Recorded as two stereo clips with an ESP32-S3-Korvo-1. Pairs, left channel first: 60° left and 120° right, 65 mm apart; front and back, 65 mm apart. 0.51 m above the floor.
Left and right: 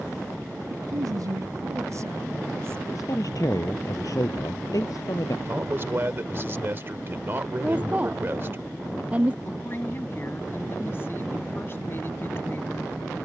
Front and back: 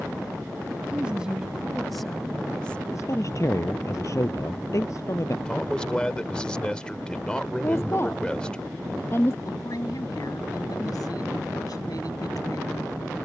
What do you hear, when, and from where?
0.7 s a woman speaking: 110° right; by 2.8 s 70° right
2.9 s a man speaking: 40° left
5.5 s a man speaking: 75° right
7.6 s a woman speaking: 50° right
9.4 s a woman speaking: 10° left